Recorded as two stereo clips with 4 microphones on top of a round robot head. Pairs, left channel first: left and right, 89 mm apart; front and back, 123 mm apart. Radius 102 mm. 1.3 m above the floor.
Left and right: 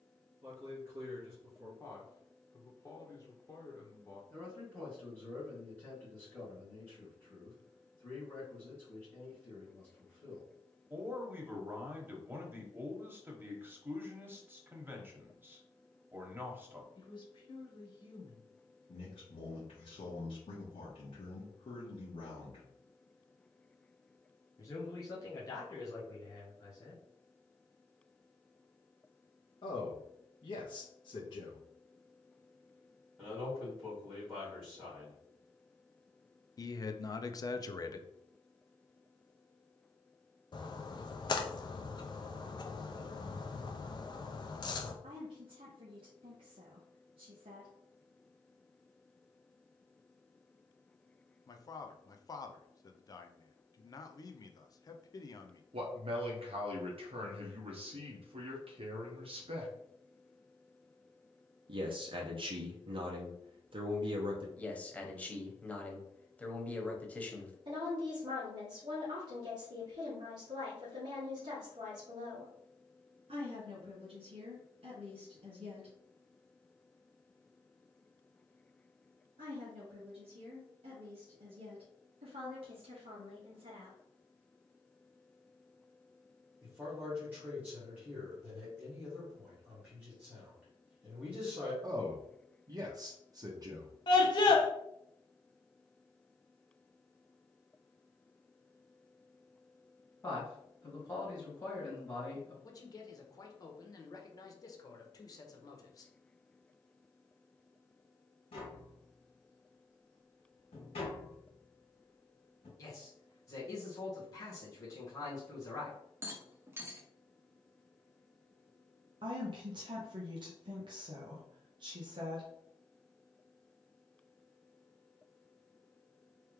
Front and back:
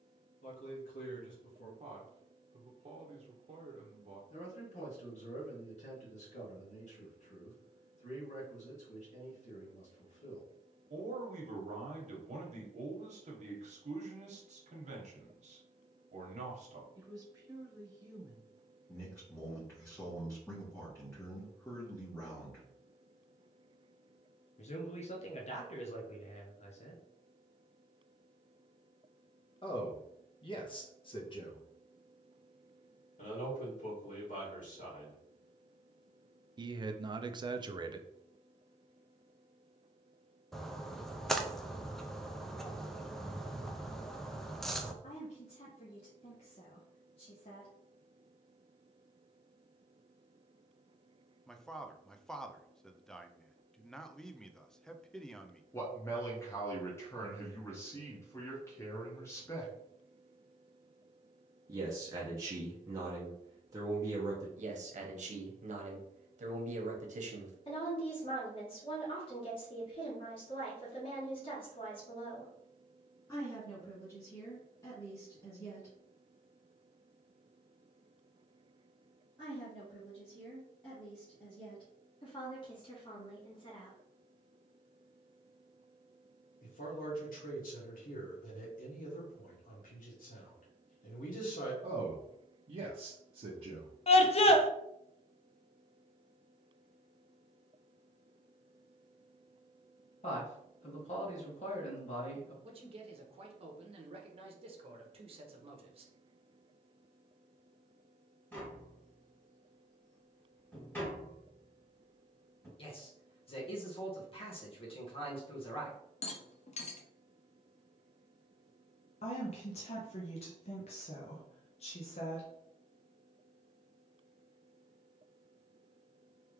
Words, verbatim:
Luckily it cleared just before pot. The quality is required in the pot. There are three points to observe in the attempt to discover the nature of truth, three requisites which any theory must fulfill. Or we've arrived at one of the oldest of the exclusionists' conventions, or Nostoc. It was purely human. Next moment I saw them spring apart and turn hurriedly round. Presumably something a doctor is likely to have, I said. Oh, yes, said Joe. An unopened book lay by her side. He had not exaggerated. I am content for you to think so, she said. My father, my father, said the dying man, do not leave me thus. Have pity on me. What melancholy return have you received for your care and respect? Yes, added she, nodding. There will be a rep- Yes, added she, nodding. There will be a repetition of- And on these monuments, one often gets the epitomized life of the man whose dust lies below. I have no privileges here, at least, as yet. I have no privileges here, at least, as yet. Her father kissed her fondly and set out. A far larger trade centered here than at any other point on Puget Sound. And we decide- Oh, yes, said Joe. Arthur! But, of the qualities required in the body of- What you get is a quite open and recognized discord of two sets of motives. Yes, there is a sort of passage which inclines to the right. I am content for you to think so, she said.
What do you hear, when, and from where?
0.4 s a man speaking: 20° right, 1.4 m
1.8 s a man speaking: 145° left, 1.0 m
4.3 s a man speaking: 20° left, 2.5 m
10.9 s a man speaking: 155° right, 1.3 m
16.9 s a woman speaking: 110° left, 1.2 m
18.9 s a man speaking: 75° left, 1.3 m
24.6 s a man speaking: 30° left, 0.8 m
29.6 s a man speaking: 45° left, 1.3 m
33.2 s a man speaking: 5° left, 2 m
36.6 s a man speaking: 130° left, 0.6 m
40.5 s a splash: 85° left, 0.7 m
45.0 s a woman speaking: 55° right, 0.6 m
51.5 s a man speaking: 80° left, 0.6 m
55.7 s a man speaking: 75° right, 1.0 m
61.7 s a man speaking: 115° right, 0.6 m
64.6 s a man speaking: 165° left, 1.2 m
67.7 s a woman speaking: 50° right, 1.7 m
73.3 s a woman speaking: 70° right, 2 m
79.4 s a woman speaking: 75° right, 1.5 m
82.2 s a woman speaking: 60° right, 1.3 m
86.6 s a man speaking: 10° right, 1.7 m
91.8 s a man speaking: 140° right, 0.8 m
94.1 s a scream: 40° left, 0.6 m
100.2 s a man speaking: 25° left, 2 m
102.6 s a man speaking: 135° left, 0.9 m
108.5 s tapping: 75° left, 2 m
112.8 s a man speaking: 35° left, 1.2 m
116.2 s a rattle: 25° right, 0.5 m
119.2 s a woman speaking: 45° right, 0.7 m